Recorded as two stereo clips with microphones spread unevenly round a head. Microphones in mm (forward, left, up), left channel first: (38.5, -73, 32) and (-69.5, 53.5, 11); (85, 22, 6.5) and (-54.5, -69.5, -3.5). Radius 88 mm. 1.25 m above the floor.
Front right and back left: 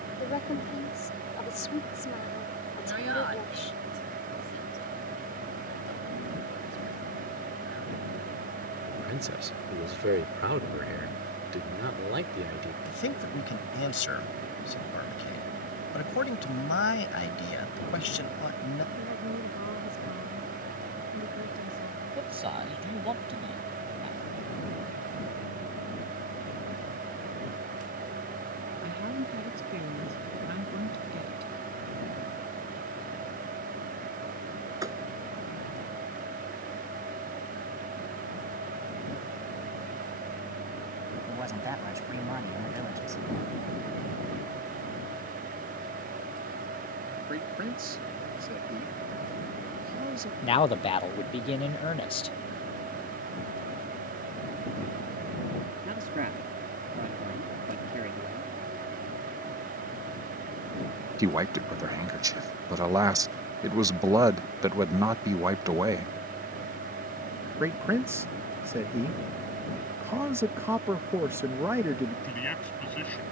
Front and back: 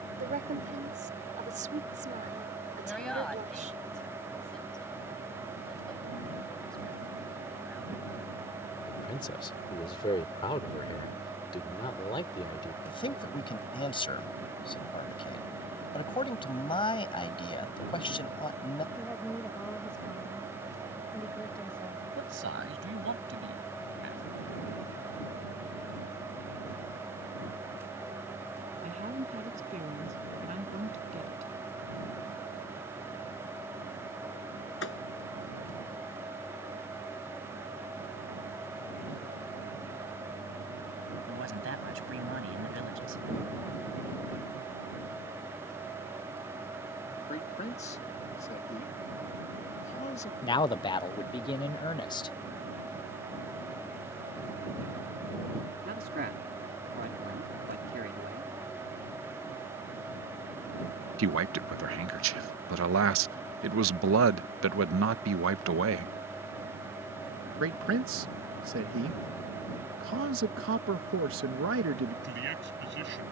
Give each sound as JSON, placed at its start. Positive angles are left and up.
{"t": 0.2, "sound": "a woman speaking", "azimuth_deg": -105}
{"t": 2.8, "sound": "a woman speaking", "azimuth_deg": 120}
{"t": 8.9, "sound": "a man speaking", "azimuth_deg": 100}
{"t": 12.8, "sound": "a man speaking", "azimuth_deg": -25}
{"t": 18.9, "sound": "a woman speaking", "azimuth_deg": 120}
{"t": 22.1, "sound": "a man speaking", "azimuth_deg": -170}
{"t": 28.8, "sound": "a woman speaking", "azimuth_deg": 160}
{"t": 34.8, "sound": "a thud", "azimuth_deg": 55}
{"t": 41.3, "sound": "a man speaking", "azimuth_deg": -155}
{"t": 47.3, "sound": "a man speaking", "azimuth_deg": 90}
{"t": 50.4, "sound": "a man speaking", "azimuth_deg": -10}
{"t": 55.8, "sound": "a man speaking", "azimuth_deg": 170}
{"t": 61.2, "sound": "a man speaking", "azimuth_deg": -160}
{"t": 67.6, "sound": "a man speaking", "azimuth_deg": -155}
{"t": 72.2, "sound": "a man speaking", "azimuth_deg": -130}